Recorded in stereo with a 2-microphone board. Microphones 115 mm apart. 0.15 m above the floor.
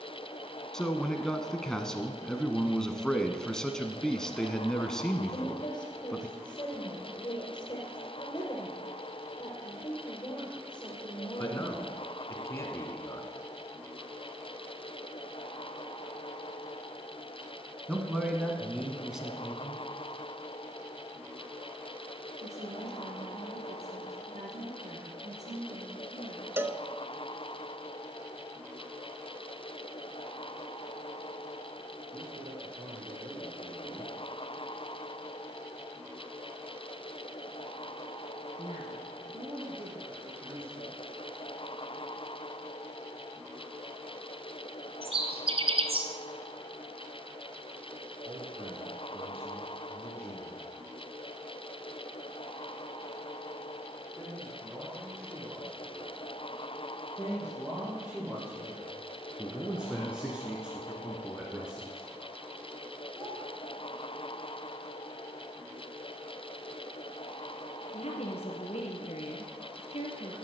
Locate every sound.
0.7 s a man speaking: 5° left (ahead or behind), 1.0 m
5.3 s a woman speaking: 40° left (ahead or behind), 2.5 m
11.4 s a man speaking: 25° left (ahead or behind), 1.9 m
17.9 s a man speaking: 5° right (ahead or behind), 1.7 m
22.4 s a woman speaking: 75° right (ahead or behind), 6.5 m
26.6 s a cowbell: 20° right (ahead or behind), 0.5 m
32.1 s a man speaking: 50° right (ahead or behind), 5 m
38.6 s a woman speaking: 50° right (ahead or behind), 2.5 m
45.0 s a bird: 55° right (ahead or behind), 1.2 m
48.2 s a man speaking: 55° right (ahead or behind), 4.5 m
54.2 s a man speaking: 25° right (ahead or behind), 6.5 m
57.2 s a man speaking: 15° right (ahead or behind), 6 m
59.4 s a man speaking: 10° right (ahead or behind), 2 m
63.1 s a child speaking: 10° right (ahead or behind), 5.5 m
67.9 s a woman speaking: 60° left (ahead or behind), 3 m